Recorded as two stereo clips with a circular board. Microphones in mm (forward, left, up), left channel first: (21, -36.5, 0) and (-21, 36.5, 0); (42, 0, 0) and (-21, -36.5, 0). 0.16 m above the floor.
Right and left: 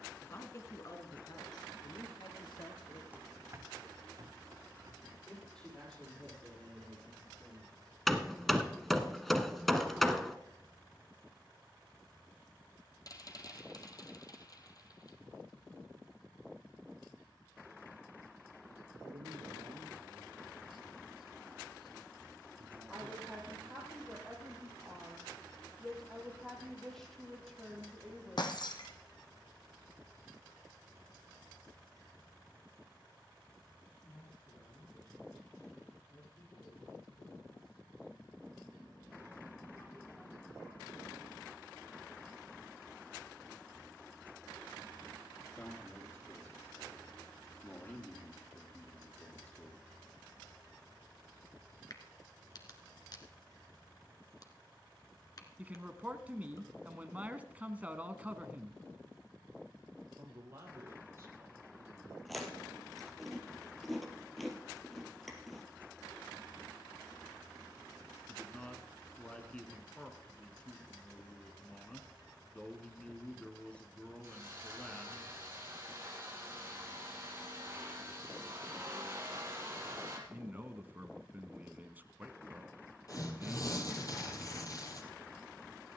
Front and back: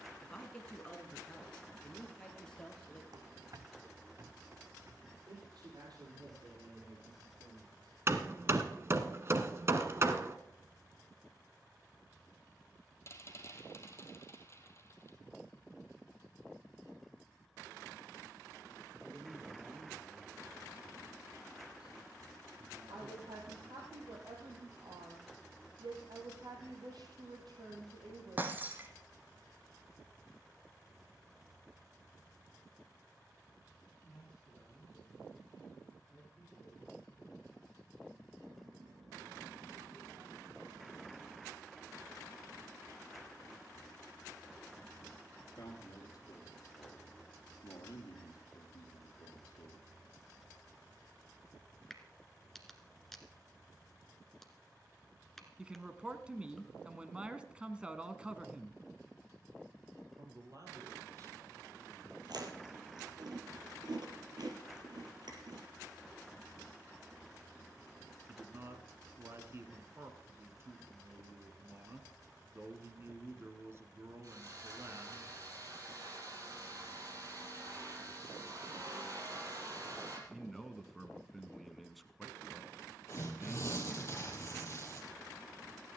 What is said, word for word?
I'll get you out of the house. Can you help yourself? She's actually good for I would have you happy wherever you are, yet I would have you wish to return to England. You can report to me, and when Myers comes out, I'll cover him. From the ladder, the small He did not write even partly too familiar with Mona, though he knew there was a girl in Ceylon. I know the firm of Findlay and Ince quite well.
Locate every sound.
0.2 s a woman speaking: 35° right, 1.2 m; by 3.0 s 45° right, 3 m
3.1 s running footsteps: 170° right, 0.6 m; by 5.1 s 155° left, 2.5 m
5.3 s a man speaking: 140° right, 6 m
8.1 s hammering: 145° right, 1.1 m
13.1 s a rattle: 20° right, 1.7 m
19.0 s a man speaking: 135° left, 7 m
22.9 s a woman speaking: 145° right, 5 m
28.4 s breaking glass: 85° right, 1.7 m
34.0 s a man speaking: 50° right, 6.5 m
38.5 s a child speaking: 130° right, 6.5 m
45.4 s a man speaking: straight ahead, 3 m
51.9 s a crack: 55° right, 1.7 m
55.6 s a man speaking: 160° left, 1.1 m
60.2 s a man speaking: 175° left, 5 m
62.2 s chewing: 150° right, 2.5 m
68.3 s a man speaking: 130° right, 1.6 m
74.2 s sawing: straight behind, 5 m
80.3 s a man speaking: 120° left, 1.0 m
83.1 s tearing paper: 20° right, 2.5 m